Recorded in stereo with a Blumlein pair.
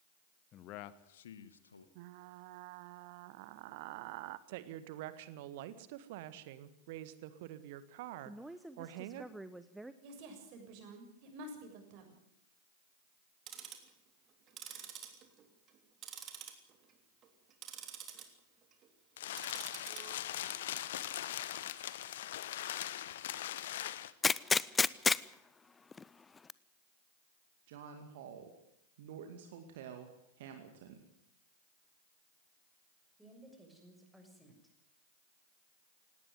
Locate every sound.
0.5 s a man speaking: 30° left, 1.3 m; by 1.9 s 75° left, 1.9 m
1.9 s frying: 50° right, 0.9 m
4.5 s a woman speaking: 50° right, 1.6 m
8.2 s a woman speaking: 5° right, 1.0 m
10.0 s a woman speaking: 45° right, 6.5 m
13.5 s ticking: 30° right, 3 m
19.2 s crumpling: 55° left, 1.0 m
24.2 s a gunshot: 15° left, 0.5 m
27.7 s a woman speaking: 55° right, 2.5 m
33.2 s a woman speaking: straight ahead, 6.5 m